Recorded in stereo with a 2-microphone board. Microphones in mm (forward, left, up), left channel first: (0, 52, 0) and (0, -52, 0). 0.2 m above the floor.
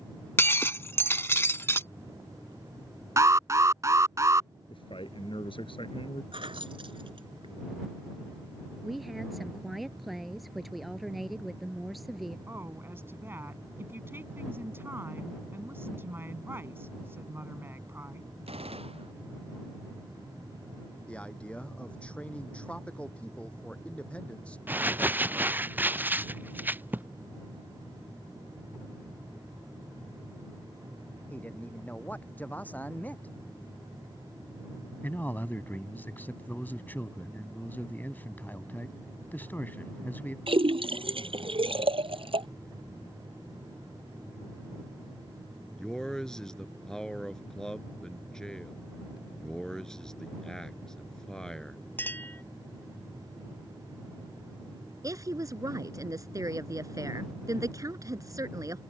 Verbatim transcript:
Fight and nervous excitement. We had some quiet plays, which we alternated with the more severe. Oh, as to that, if you take things in time and listen to my advice, said Mother Magpie. The idea of training tropical people for independence. He didn't even know what Javasan meant. In all other dreams, except those of children and those of the infantile type, distortion, as we've... Yours is the power of club and jail. Yours is the axe and fire. If he was right in this theory of the affair, then the Count had certainly a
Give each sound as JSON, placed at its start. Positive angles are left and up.
{"t": 0.4, "sound": "breaking glass", "side_deg": 25}
{"t": 3.2, "sound": "an alarm", "side_deg": -30}
{"t": 4.7, "sound": "a man speaking", "side_deg": 60}
{"t": 6.3, "sound": "keys jangling", "side_deg": -60}
{"t": 8.8, "sound": "a woman speaking", "side_deg": 0}
{"t": 12.5, "sound": "a woman speaking", "side_deg": -25}
{"t": 18.5, "sound": "a gunshot", "side_deg": -85}
{"t": 21.1, "sound": "a man speaking", "side_deg": 10}
{"t": 24.7, "sound": "crumpling", "side_deg": -20}
{"t": 31.3, "sound": "a man speaking", "side_deg": 15}
{"t": 35.0, "sound": "a man speaking", "side_deg": 20}
{"t": 40.5, "sound": "a splash", "side_deg": -65}
{"t": 45.8, "sound": "a man speaking", "side_deg": 5}
{"t": 52.0, "sound": "a clink", "side_deg": 20}
{"t": 55.0, "sound": "a woman speaking", "side_deg": -35}